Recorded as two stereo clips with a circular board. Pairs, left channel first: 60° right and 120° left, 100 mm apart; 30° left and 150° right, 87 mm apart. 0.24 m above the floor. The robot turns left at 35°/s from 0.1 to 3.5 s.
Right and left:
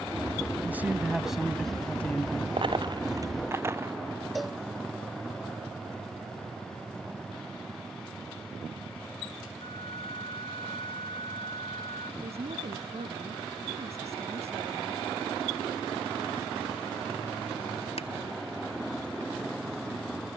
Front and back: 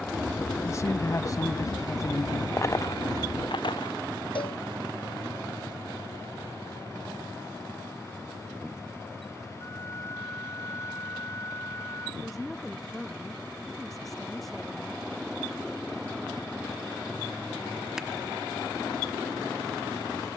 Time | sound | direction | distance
0.7 | a man speaking | 60° left | ?
2.6 | a dropped coin | 90° left | ?
4.3 | a cowbell | 30° left | ?
9.6 | a flute | 30° right | ?
12.2 | a woman speaking | 115° left | ?
18.0 | crushing | 70° right | ?